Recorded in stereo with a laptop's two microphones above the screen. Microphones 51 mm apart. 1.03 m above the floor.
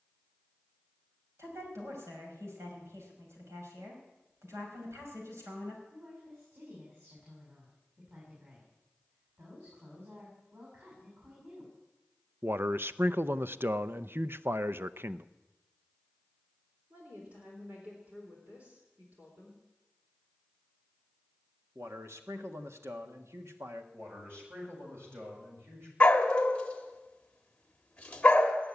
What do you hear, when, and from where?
1.4 s a woman speaking: 85° right, 5.5 m
5.9 s a woman speaking: 45° right (ahead or behind), 7 m
12.4 s a man speaking: 55° right (ahead or behind), 0.5 m
16.9 s a woman speaking: 35° right (ahead or behind), 3.5 m
21.8 s a man speaking: 75° right (ahead or behind), 1.5 m
23.9 s a man speaking: 60° right (ahead or behind), 7 m
26.0 s a dog barking: 25° left (ahead or behind), 1.0 m